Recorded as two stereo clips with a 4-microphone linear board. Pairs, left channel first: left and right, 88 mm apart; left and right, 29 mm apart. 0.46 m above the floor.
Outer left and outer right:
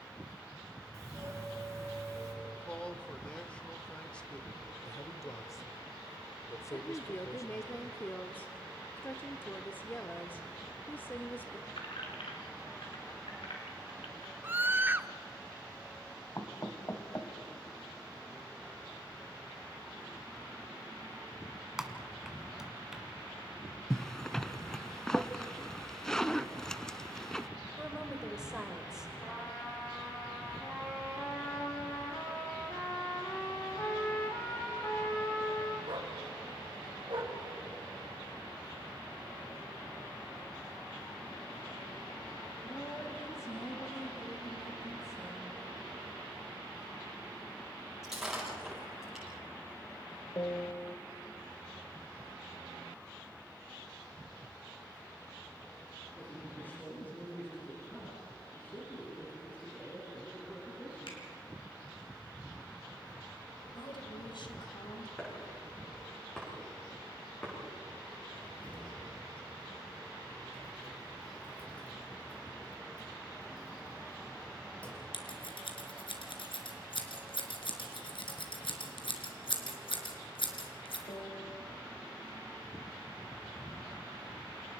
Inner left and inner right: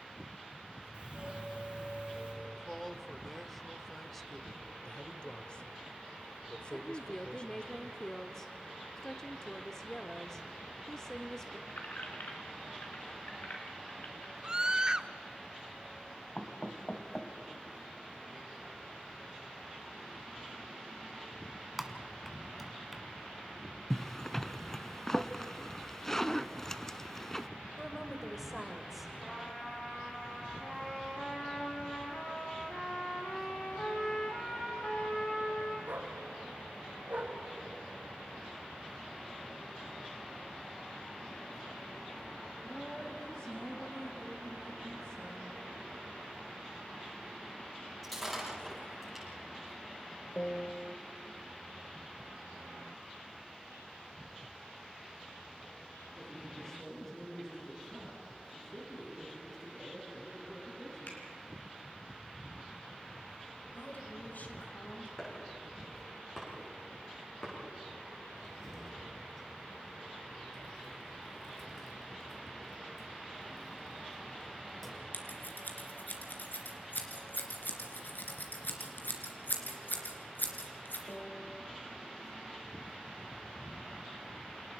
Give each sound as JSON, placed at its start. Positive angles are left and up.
{"t": 0.9, "sound": "a doorbell", "side_deg": -40, "distance_m": 6.5}
{"t": 2.4, "sound": "a man speaking", "side_deg": 10, "distance_m": 1.2}
{"t": 4.8, "sound": "a man speaking", "side_deg": 35, "distance_m": 1.1}
{"t": 6.7, "sound": "a woman speaking", "side_deg": 20, "distance_m": 0.9}
{"t": 11.7, "sound": "keys jangling", "side_deg": 80, "distance_m": 3.5}
{"t": 14.4, "sound": "a scream", "side_deg": -25, "distance_m": 0.8}
{"t": 16.4, "sound": "knocking", "side_deg": 35, "distance_m": 1.7}
{"t": 21.8, "sound": "typing on a keyboard", "side_deg": -5, "distance_m": 1.7}
{"t": 23.9, "sound": "a zipper", "side_deg": 5, "distance_m": 0.8}
{"t": 27.8, "sound": "a woman speaking", "side_deg": -5, "distance_m": 1.9}
{"t": 29.2, "sound": "a trumpet", "side_deg": 25, "distance_m": 6.0}
{"t": 35.9, "sound": "a dog barking", "side_deg": -70, "distance_m": 5.0}
{"t": 42.6, "sound": "a woman speaking", "side_deg": 35, "distance_m": 2.5}
{"t": 48.0, "sound": "breaking glass", "side_deg": -5, "distance_m": 10.0}
{"t": 50.4, "sound": "a piano", "side_deg": 40, "distance_m": 0.9}
{"t": 56.2, "sound": "a man speaking", "side_deg": 20, "distance_m": 7.0}
{"t": 61.1, "sound": "a finger snap", "side_deg": 75, "distance_m": 4.0}
{"t": 63.7, "sound": "a woman speaking", "side_deg": 60, "distance_m": 2.5}
{"t": 65.2, "sound": "chopping", "side_deg": 10, "distance_m": 10.0}
{"t": 68.3, "sound": "a cupboard door", "side_deg": 15, "distance_m": 3.5}
{"t": 75.1, "sound": "scissors", "side_deg": 75, "distance_m": 3.0}
{"t": 81.1, "sound": "a piano", "side_deg": 85, "distance_m": 4.5}